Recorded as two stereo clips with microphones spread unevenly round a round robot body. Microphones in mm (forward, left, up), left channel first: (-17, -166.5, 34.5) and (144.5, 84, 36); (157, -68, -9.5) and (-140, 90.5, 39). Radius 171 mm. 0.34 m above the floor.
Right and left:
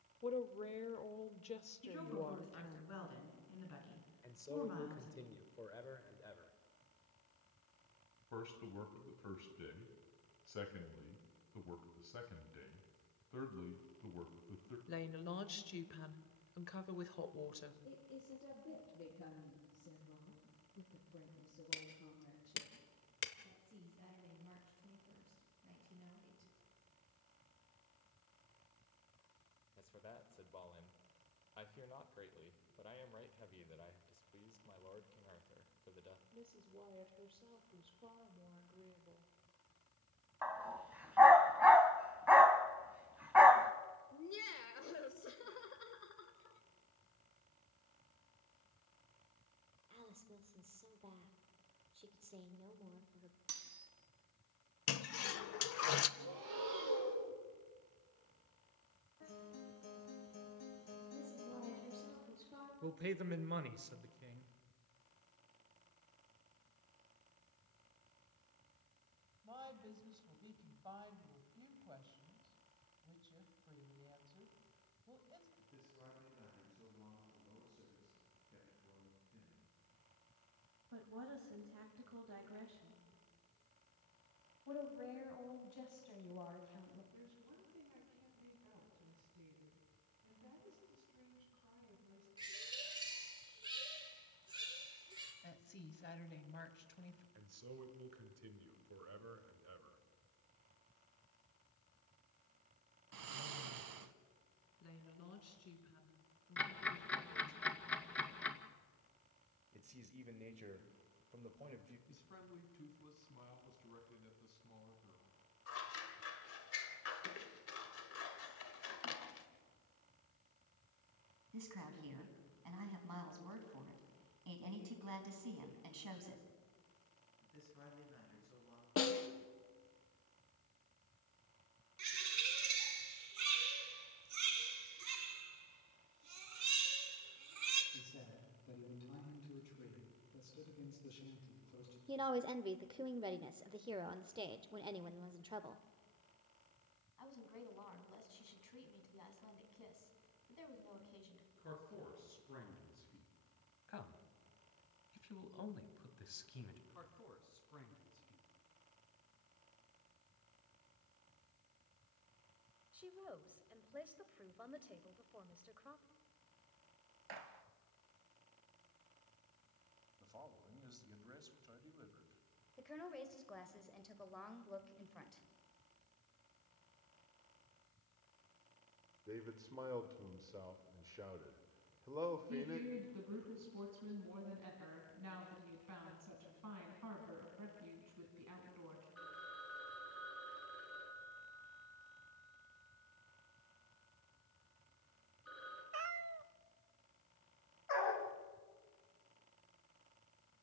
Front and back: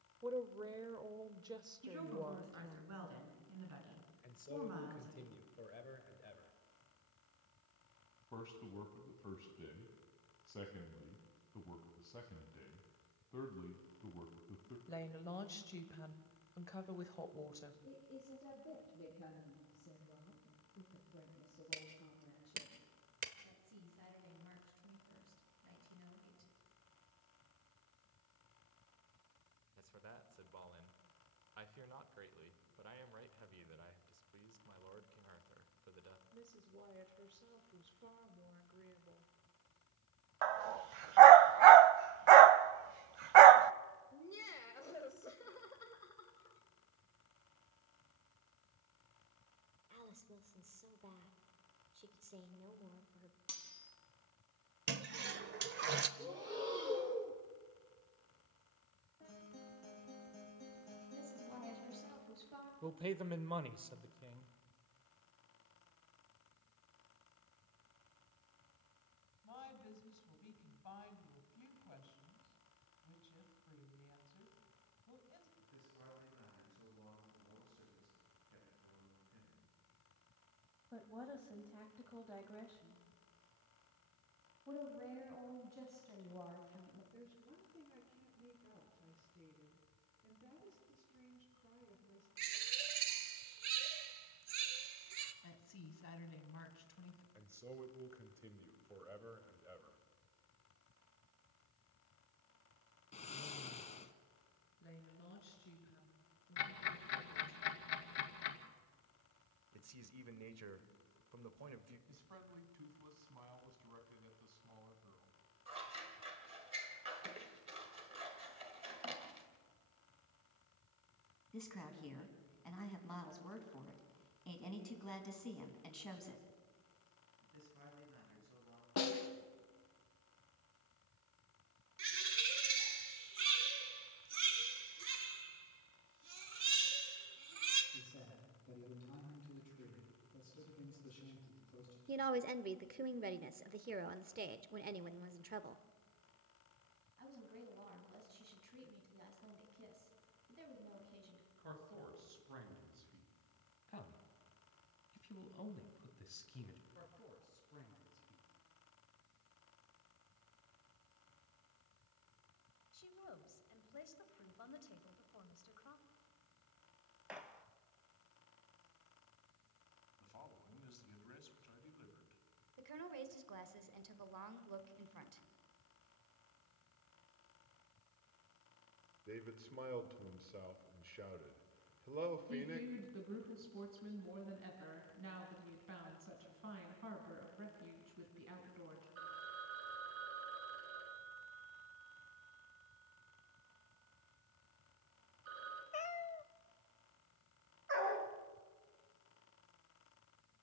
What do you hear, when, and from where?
0.2 s a woman speaking: 125° right, 1.0 m
1.8 s a woman speaking: 165° right, 5 m
4.2 s a man speaking: 50° right, 1.7 m
8.3 s a man speaking: 100° right, 1.8 m
14.9 s a woman speaking: 100° right, 1.4 m
17.8 s a woman speaking: 100° right, 8.5 m
21.7 s hammering: 145° right, 1.3 m
23.4 s a woman speaking: 130° left, 6 m
29.8 s a man speaking: 175° left, 1.1 m
36.3 s a woman speaking: 110° left, 1.2 m
40.4 s a dog barking: 145° left, 0.7 m
44.1 s laughter: 100° right, 1.3 m
49.9 s a woman speaking: 90° left, 1.5 m
53.5 s cutlery clinking: 45° left, 1.9 m
54.9 s a toilet flushing: 145° right, 0.8 m
56.2 s breathing: 70° left, 4.5 m
59.2 s a guitar: 105° right, 8.5 m
61.1 s a woman speaking: 140° left, 6 m
62.8 s a man speaking: 75° left, 1.0 m
69.4 s a woman speaking: 15° right, 2.5 m
75.6 s a man speaking: 160° left, 6.5 m
80.9 s a woman speaking: 65° left, 1.9 m
84.7 s a woman speaking: 125° right, 3 m
87.1 s a woman speaking: 85° left, 4.5 m
92.4 s a bird: 135° left, 1.4 m
95.4 s a woman speaking: 70° right, 2.5 m
97.3 s a man speaking: 65° left, 1.8 m
103.1 s snoring: 45° left, 1.1 m
104.8 s a woman speaking: 85° right, 4.5 m
106.6 s ticking: 35° right, 1.8 m
109.7 s a man speaking: 120° left, 1.4 m
112.1 s a man speaking: straight behind, 2.5 m
115.7 s scissors: 130° right, 1.9 m
121.5 s a woman speaking: 60° left, 3 m
127.4 s a man speaking: 175° right, 6 m
129.0 s a snare drum: 75° right, 2.5 m
132.0 s a bird: 95° left, 1.9 m
137.9 s a man speaking: 95° right, 8.5 m
142.1 s a woman speaking: 105° left, 0.8 m
147.2 s a woman speaking: 145° right, 4 m
151.6 s a man speaking: 175° left, 4.5 m
153.9 s a man speaking: 90° right, 2 m
156.9 s a man speaking: 95° right, 3 m
162.9 s a woman speaking: 25° right, 1.6 m
167.3 s a gunshot: 65° left, 1.2 m
170.2 s a man speaking: 20° right, 2.5 m
172.8 s a woman speaking: 150° left, 1.4 m
179.3 s a man speaking: 115° left, 1.5 m
182.5 s a woman speaking: 95° left, 3 m
189.2 s a phone ringing: 150° left, 3 m
195.9 s a cat meowing: 30° left, 0.6 m
197.9 s a dog barking: 150° right, 5 m